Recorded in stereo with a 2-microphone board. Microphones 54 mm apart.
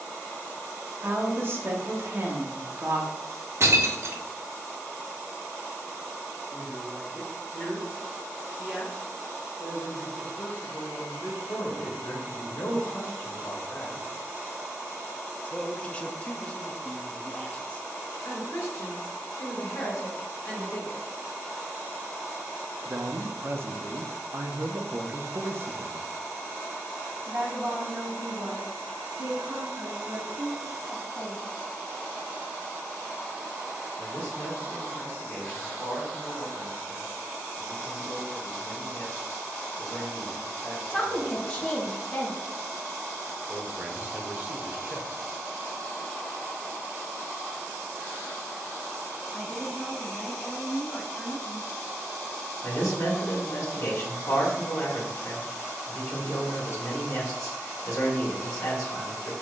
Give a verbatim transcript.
How the speckled hen got. Would you like it here? He asked. Or would you prefer to go a bit further? There can be no question about that. The relationship to this group being the axis. And the Christian to the heretic and the bigot. Then, presently, I heard the porter's voice again. Vagabond though he was, he accomplished the peace of faith. In this medical investigation, far from the workmanship, as he came over with many guests, the Wendy had something had changed then. Old Grant had received his check. I didn't know the right early New York time. In this method of investigation, far from the laboratory, as he took over with many nests, as are needed to satisfy the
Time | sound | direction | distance
1.0 | a woman speaking | 40° right (ahead or behind) | 1.0 m
3.6 | breaking glass | 55° right (ahead or behind) | 0.7 m
6.5 | a woman speaking | 35° right (ahead or behind) | 2.0 m
11.5 | a man speaking | 70° left (ahead or behind) | 1.5 m
15.4 | a man speaking | 20° left (ahead or behind) | 0.5 m
18.2 | a woman speaking | 65° left (ahead or behind) | 1.4 m
22.9 | a man speaking | 45° right (ahead or behind) | 0.6 m
27.3 | a woman speaking | 80° right | 1.9 m
34.0 | a man speaking | 55° left (ahead or behind) | 1.7 m
40.9 | a woman speaking | 20° left (ahead or behind) | 1.4 m
43.5 | a man speaking | 30° right (ahead or behind) | 0.8 m
49.3 | a woman speaking | 40° left (ahead or behind) | 2 m
52.6 | a man speaking | 65° left (ahead or behind) | 1.4 m